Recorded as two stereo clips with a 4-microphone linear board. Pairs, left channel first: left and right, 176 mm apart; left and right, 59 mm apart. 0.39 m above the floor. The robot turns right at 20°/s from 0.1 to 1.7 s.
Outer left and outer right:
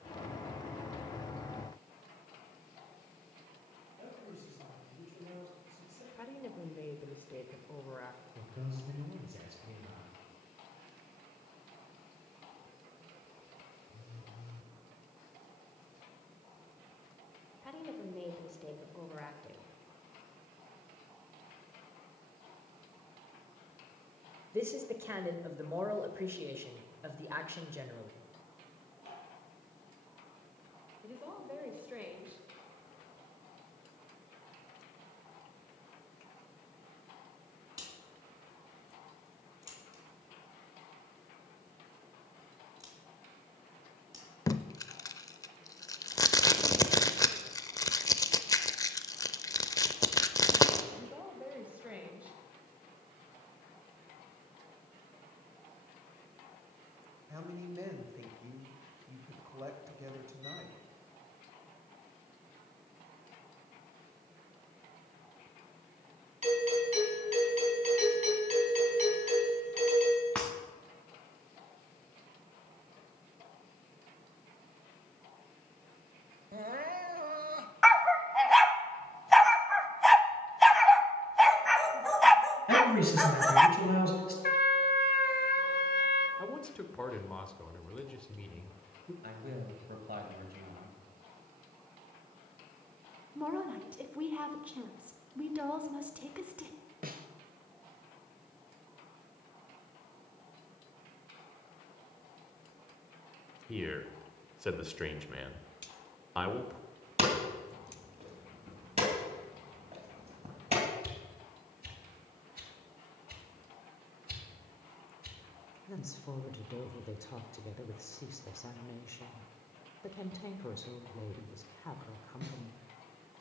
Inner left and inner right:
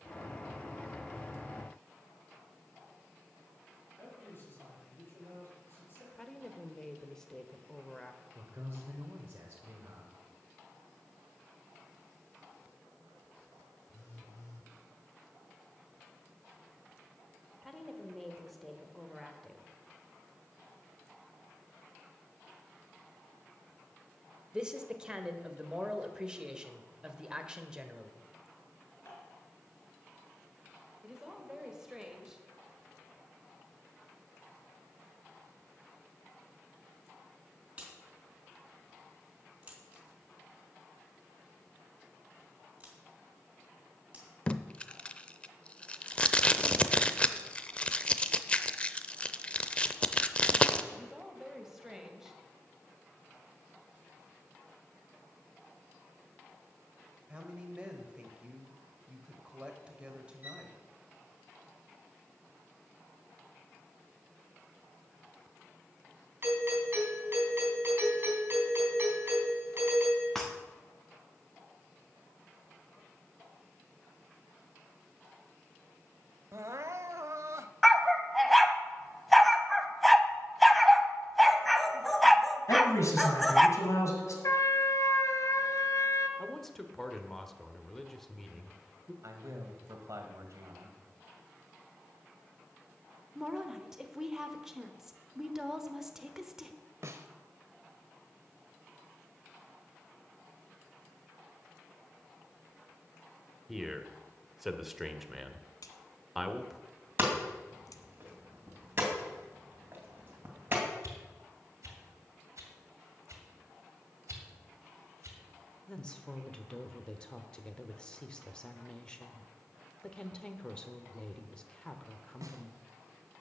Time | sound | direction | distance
4.0 | a man speaking | 40° left (ahead or behind) | 6.5 m
6.1 | a woman speaking | 10° left (ahead or behind) | 1.1 m
8.3 | a man speaking | 35° right (ahead or behind) | 1.6 m
13.9 | a phone buzzing | 65° left (ahead or behind) | 4 m
17.6 | a woman speaking | centre (ahead or behind) | 1.4 m
24.5 | a man speaking | 15° right (ahead or behind) | 1.2 m
29.1 | dishes clattering | 40° left (ahead or behind) | 4 m
31.0 | a woman speaking | 10° right (ahead or behind) | 1.9 m
37.8 | a crack | 20° right (ahead or behind) | 3.5 m
44.5 | tape being pulled | 20° left (ahead or behind) | 0.6 m
50.9 | a woman speaking | 10° right (ahead or behind) | 1.8 m
57.3 | a woman speaking | 15° right (ahead or behind) | 2 m
60.4 | a violin | 25° right (ahead or behind) | 3.5 m
66.4 | a doorbell | 40° right (ahead or behind) | 3.5 m
70.3 | breaking glass | 5° left (ahead or behind) | 3 m
76.5 | crying | 55° right (ahead or behind) | 0.6 m
77.8 | a dog barking | centre (ahead or behind) | 0.8 m
82.7 | a man speaking | 65° left (ahead or behind) | 2.5 m
84.4 | a trumpet | 65° left (ahead or behind) | 1.0 m
86.4 | a man speaking | 5° left (ahead or behind) | 1.0 m
89.2 | a man speaking | 60° right (ahead or behind) | 1.8 m
93.3 | a woman speaking | 10° right (ahead or behind) | 1.0 m
97.0 | a snare drum | 55° right (ahead or behind) | 0.9 m
103.7 | a man speaking | 5° right (ahead or behind) | 1.0 m
105.8 | a crack | 85° left | 1.1 m
107.2 | hammering | 35° right (ahead or behind) | 2.5 m
111.0 | a whoosh | 60° right (ahead or behind) | 2 m
115.9 | a woman speaking | 15° left (ahead or behind) | 1.0 m
122.4 | a snare drum | 80° right | 1.4 m